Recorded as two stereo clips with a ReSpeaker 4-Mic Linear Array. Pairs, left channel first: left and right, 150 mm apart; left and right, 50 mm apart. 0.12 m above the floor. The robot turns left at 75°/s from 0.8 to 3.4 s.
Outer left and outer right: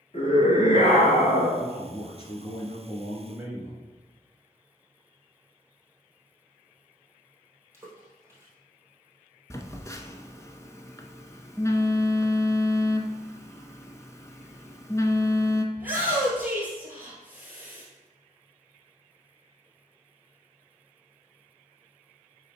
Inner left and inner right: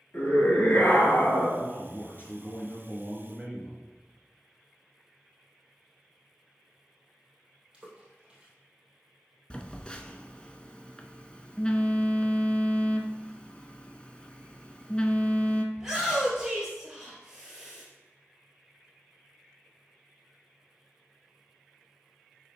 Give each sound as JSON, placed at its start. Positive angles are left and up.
{"t": 0.1, "sound": "a scream", "azimuth_deg": 125, "distance_m": 2.5}
{"t": 1.6, "sound": "a man speaking", "azimuth_deg": 110, "distance_m": 1.9}
{"t": 7.7, "sound": "a splash", "side_deg": -20, "distance_m": 2.0}
{"t": 9.5, "sound": "a phone buzzing", "side_deg": 20, "distance_m": 0.6}
{"t": 15.8, "sound": "a shout", "side_deg": -10, "distance_m": 3.0}